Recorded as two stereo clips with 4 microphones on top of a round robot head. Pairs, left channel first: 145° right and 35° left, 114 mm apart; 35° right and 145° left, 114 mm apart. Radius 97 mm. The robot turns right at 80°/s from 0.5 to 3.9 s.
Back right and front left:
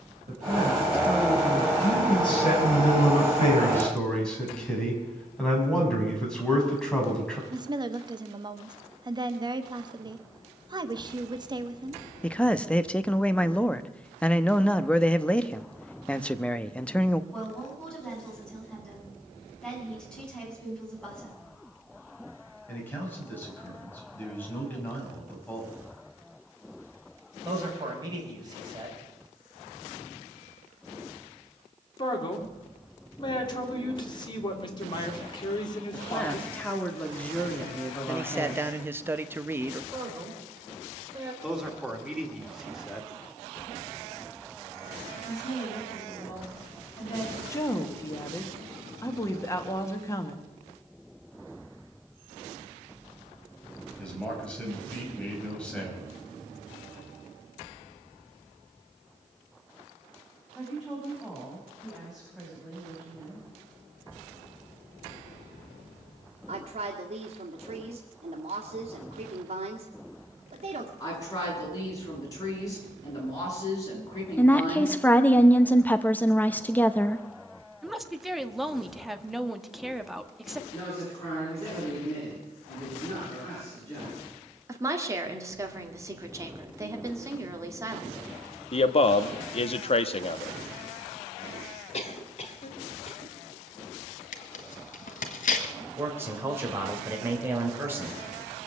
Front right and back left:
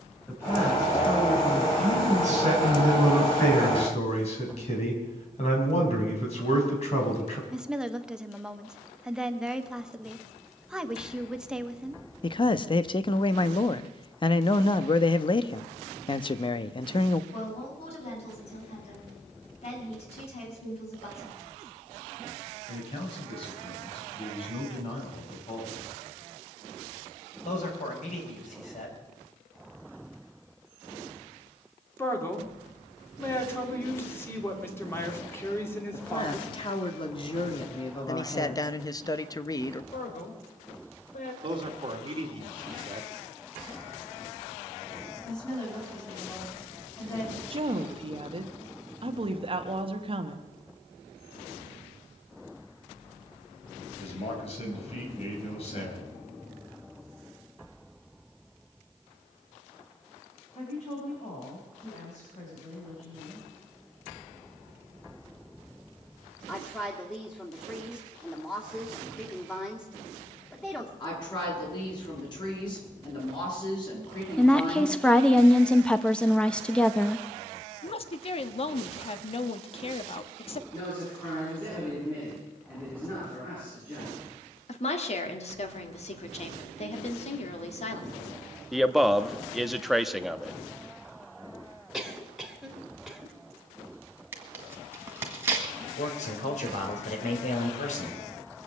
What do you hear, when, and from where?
0.3 s a woman speaking: 35° left, 5 m; by 1.7 s 130° left, 5 m
1.8 s a man speaking: 125° left, 5 m; by 7.4 s 65° right, 5 m
7.5 s a woman speaking: 65° left, 1.3 m
12.2 s a man speaking: 70° right, 0.8 m
17.3 s a woman speaking: 65° right, 7.5 m
22.7 s a man speaking: 75° right, 5 m
27.4 s a man speaking: 25° right, 5 m
32.0 s a man speaking: 100° right, 2.5 m
35.9 s a woman speaking: 70° right, 2 m
38.1 s a man speaking: 20° right, 0.8 m
39.9 s a man speaking: 35° right, 3.5 m
41.4 s a man speaking: 115° left, 1.7 m
45.2 s a woman speaking: 90° right, 7 m
47.5 s a woman speaking: 155° left, 1.4 m
54.0 s a man speaking: 65° right, 5.5 m
60.5 s a woman speaking: 55° right, 5 m
66.5 s a woman speaking: 40° left, 2.0 m
71.0 s a woman speaking: 85° right, 8 m
74.4 s a woman speaking: 100° right, 0.8 m
77.8 s a woman speaking: 55° right, 1.1 m
80.7 s a man speaking: 85° right, 9 m
84.7 s a woman speaking: 30° right, 2 m
88.7 s a man speaking: 125° right, 1.0 m
91.9 s a cough: 125° right, 3 m
94.3 s tearing paper: 140° right, 1.7 m
96.0 s a man speaking: 40° right, 3 m